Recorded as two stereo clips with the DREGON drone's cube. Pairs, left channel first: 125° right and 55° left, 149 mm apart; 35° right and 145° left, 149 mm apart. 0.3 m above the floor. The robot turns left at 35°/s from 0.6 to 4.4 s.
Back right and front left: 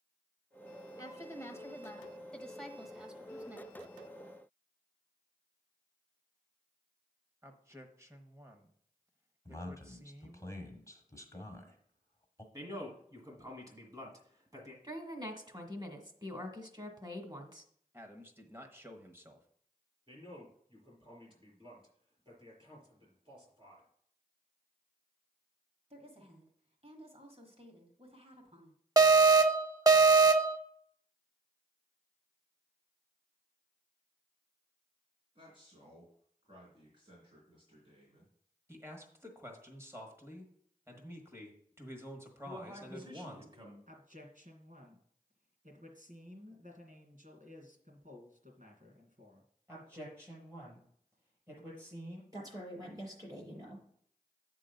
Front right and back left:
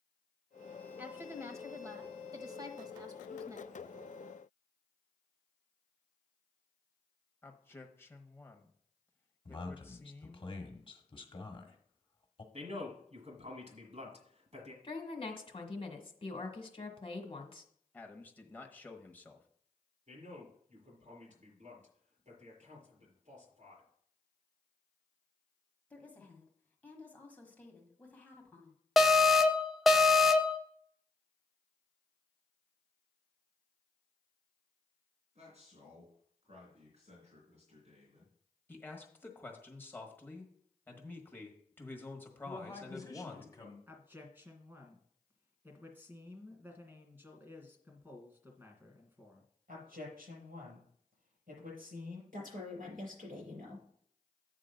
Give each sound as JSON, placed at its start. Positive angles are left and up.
{"t": 1.0, "sound": "a woman speaking", "azimuth_deg": -150, "distance_m": 1.2}
{"t": 7.4, "sound": "a man speaking", "azimuth_deg": 15, "distance_m": 1.0}
{"t": 9.4, "sound": "a man speaking", "azimuth_deg": -65, "distance_m": 1.3}
{"t": 12.5, "sound": "a man speaking", "azimuth_deg": 120, "distance_m": 1.6}
{"t": 14.8, "sound": "a woman speaking", "azimuth_deg": 5, "distance_m": 1.5}
{"t": 17.9, "sound": "a man speaking", "azimuth_deg": 15, "distance_m": 1.0}
{"t": 20.1, "sound": "a man speaking", "azimuth_deg": 110, "distance_m": 5.0}
{"t": 25.9, "sound": "a woman speaking", "azimuth_deg": 40, "distance_m": 2.0}
{"t": 29.0, "sound": "an alarm", "azimuth_deg": 55, "distance_m": 0.6}
{"t": 35.4, "sound": "a man speaking", "azimuth_deg": 105, "distance_m": 3.5}
{"t": 38.7, "sound": "a man speaking", "azimuth_deg": 15, "distance_m": 1.4}
{"t": 42.5, "sound": "a man speaking", "azimuth_deg": 20, "distance_m": 2.0}
{"t": 43.9, "sound": "a man speaking", "azimuth_deg": 70, "distance_m": 2.0}
{"t": 49.7, "sound": "a man speaking", "azimuth_deg": 130, "distance_m": 6.0}
{"t": 52.3, "sound": "a woman speaking", "azimuth_deg": 120, "distance_m": 5.5}